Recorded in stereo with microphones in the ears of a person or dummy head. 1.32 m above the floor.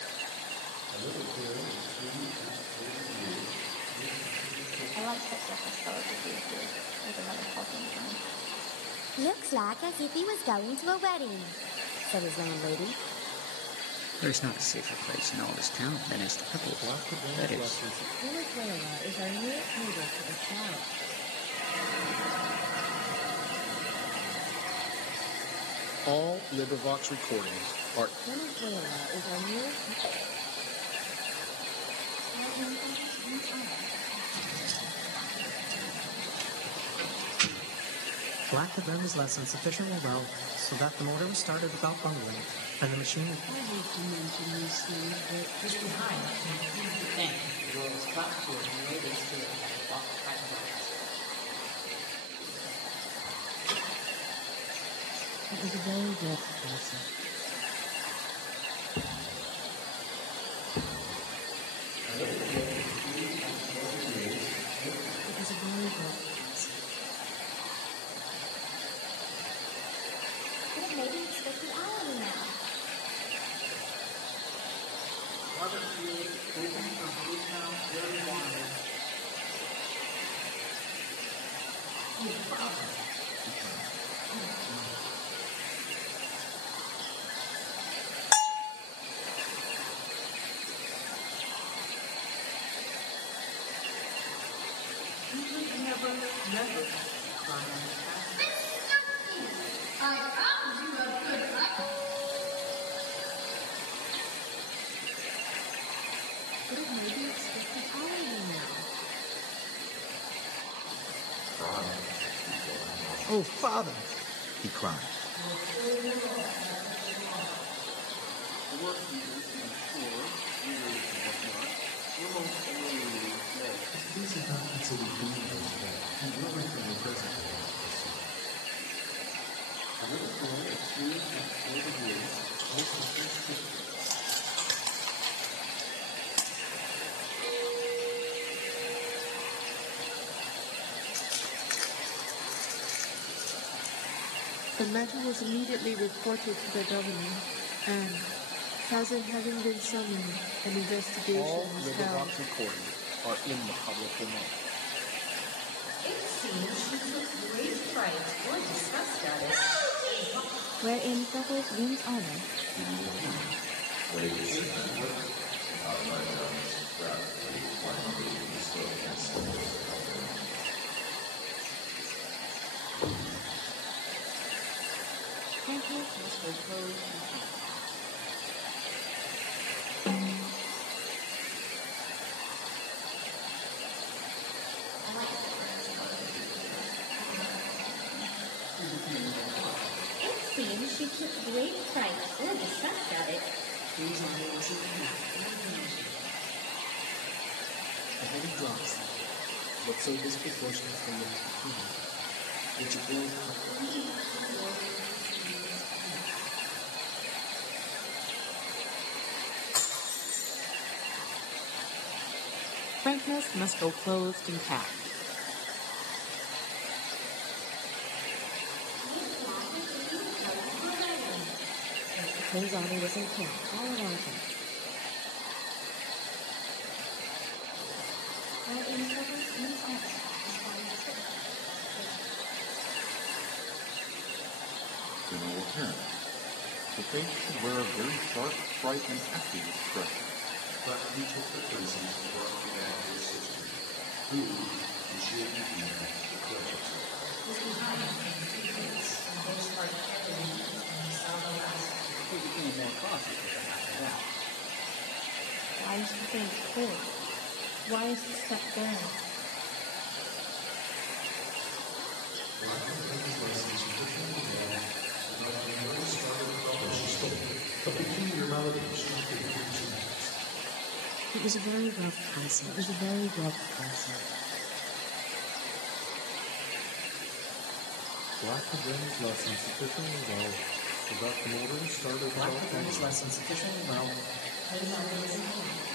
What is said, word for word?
I like pictures of stars with you too. There's another talking thing. Looks like as if he was going to a wedding, said his landlady. There's not a safer place in all this town than is the Purple Block. That is. Venezuela is our nearest neighbor to the south. All LibriVox recordings are... Venezuela is our nearest... Black had learned his lesson sufficiently well so that the motor was started without bungling, and the machine... I hate to mention these things, but just behind us, the tank, the door was clapped to it and made it still at the box of package. It was a very good lesson. It was a very good lesson. Maybe it's fifty hourly now. Robert Field, moving from Bluetown, where he wanted. Who's the problem? You never, never cry on the path. I found you a good life. But maybe it's fifty hourly now. Oh, Father, he cried. The work leaders and poor leaders and whatnot were most only dead. These are not considered beings dead, and living from the present day. I would have gone at three and four degrees, most of this distance. The matter was immediately reported to the governor, and, Cousin having been summoned, an investigation all was held. All LibriVox recordings are in the public domain. It seems she took great fright or disgust at it. Wherein Freckles wins honor. Freckles was proposed. Seems she took great fright or disgust at it. These are the answers I have. A heavy drops, but so disproportionate from the human, which it builds up. Frankness must go clothed in cap. King's army was in camp all around him. While in trouble, King's army was on the trip. General appearance. The face should wear a very sharp, bright, and active expression. But he took the prisoners to work at his sister, who, in sheer ignorance, declared was behind him in two days, and those part heavily in the South Alaska. It became more cautious after that. Why is the face cold? Why is the step down? A peculiar melody struck in his ears. It was a very rough passage. It was a very rough passage. Black had learned his lesson sufficiently well. About the motor started Black had learned his lesson sufficiently well.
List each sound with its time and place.
0.9 s a man speaking: 55° right (ahead or behind), 4 m; by 4.8 s 80° right, 6 m
5.0 s a woman speaking: 15° right (ahead or behind), 2 m
9.2 s a woman speaking: 70° left (ahead or behind), 0.6 m
14.2 s a man speaking: 50° left (ahead or behind), 0.7 m
16.8 s a man speaking: 45° right (ahead or behind), 0.8 m
18.2 s a woman speaking: 5° right (ahead or behind), 1.1 m
21.5 s dishes clattering: 65° right (ahead or behind), 7.5 m
26.1 s a man speaking: 40° left (ahead or behind), 0.5 m
28.2 s a woman speaking: 25° left (ahead or behind), 0.7 m
30.0 s dishes clattering: 60° left (ahead or behind), 2.5 m
32.3 s a woman speaking: 85° right, 1.8 m
34.3 s keys jangling: 75° right (ahead or behind), 0.5 m
38.5 s a man speaking: 80° right, 0.8 m
43.5 s a woman speaking: 55° right (ahead or behind), 0.8 m
45.6 s a woman speaking: 60° left (ahead or behind), 5.5 m
47.2 s a man speaking: 25° right (ahead or behind), 4.5 m
53.2 s a door slam: 60° right (ahead or behind), 3.5 m
55.5 s a woman speaking: 15° right (ahead or behind), 0.6 m
59.0 s a thud: 45° left (ahead or behind), 1.6 m
62.1 s a man speaking: 15° left (ahead or behind), 8.5 m
65.3 s a woman speaking: 45° left (ahead or behind), 1.7 m
70.8 s a woman speaking: 35° left (ahead or behind), 2.5 m
75.5 s a woman speaking: 15° right (ahead or behind), 3.5 m
82.2 s a man speaking: 65° right (ahead or behind), 2.5 m
88.3 s a bell: 20° left (ahead or behind), 0.5 m
95.3 s a woman speaking: 70° left (ahead or behind), 3.5 m
98.4 s a shout: 70° right (ahead or behind), 9.5 m
101.8 s a guitar: 10° right (ahead or behind), 0.7 m
106.7 s a woman speaking: 65° right (ahead or behind), 0.9 m
111.4 s a man speaking: 15° left (ahead or behind), 4.5 m
113.3 s a man speaking: 5° left (ahead or behind), 0.5 m
115.4 s a woman speaking: 80° right, 5 m
118.7 s a man speaking: 30° left (ahead or behind), 2.0 m
123.9 s a man speaking: 55° left (ahead or behind), 3.5 m
130.0 s a man speaking: 85° left, 2.5 m
132.6 s crushing: 20° right (ahead or behind), 3 m
137.4 s a clink: 50° right (ahead or behind), 1.1 m
141.2 s crumpling: 65° left (ahead or behind), 2 m
144.8 s a woman speaking: 45° left (ahead or behind), 0.7 m
151.3 s a man speaking: 25° right (ahead or behind), 0.7 m
156.0 s a woman speaking: 50° left (ahead or behind), 5 m
159.4 s a shout: 15° right (ahead or behind), 4 m
160.8 s a woman speaking: centre (ahead or behind), 0.6 m
162.8 s a man speaking: 30° right (ahead or behind), 7.5 m
164.1 s a man speaking: 20° left (ahead or behind), 8 m
169.3 s a thud: 55° left (ahead or behind), 2 m
175.7 s a woman speaking: 20° right (ahead or behind), 1.8 m
180.1 s a snare drum: 20° left (ahead or behind), 2.5 m
185.1 s a woman speaking: 85° right, 10 m
188.8 s a man speaking: 65° left (ahead or behind), 9.5 m
190.2 s a woman speaking: 40° right (ahead or behind), 2 m
193.8 s a woman speaking: 70° right (ahead or behind), 2.5 m
198.2 s a man speaking: 55° left (ahead or behind), 2 m
203.6 s a woman speaking: 70° right (ahead or behind), 4 m
209.7 s breaking glass: 25° left (ahead or behind), 4 m
213.1 s a woman speaking: 15° left (ahead or behind), 0.5 m
219.0 s a woman speaking: 75° right (ahead or behind), 5.5 m
222.4 s a woman speaking: 15° right (ahead or behind), 1.1 m
228.7 s a woman speaking: 30° left (ahead or behind), 3.5 m
235.3 s a man speaking: 10° right (ahead or behind), 1.6 m
240.8 s a man speaking: 75° right (ahead or behind), 4 m
247.4 s a woman speaking: 40° left (ahead or behind), 9.5 m
252.3 s a man speaking: 70° left (ahead or behind), 2 m
255.8 s a woman speaking: 45° left (ahead or behind), 1.5 m
262.6 s a man speaking: 80° right, 7 m
266.8 s a man speaking: 35° left (ahead or behind), 5 m
271.3 s a woman speaking: 60° right (ahead or behind), 0.8 m
272.7 s a woman speaking: 10° left (ahead or behind), 0.6 m
278.4 s a man speaking: 35° left (ahead or behind), 1.1 m
282.4 s a man speaking: 85° left, 3 m
284.6 s a woman speaking: 10° left (ahead or behind), 7.5 m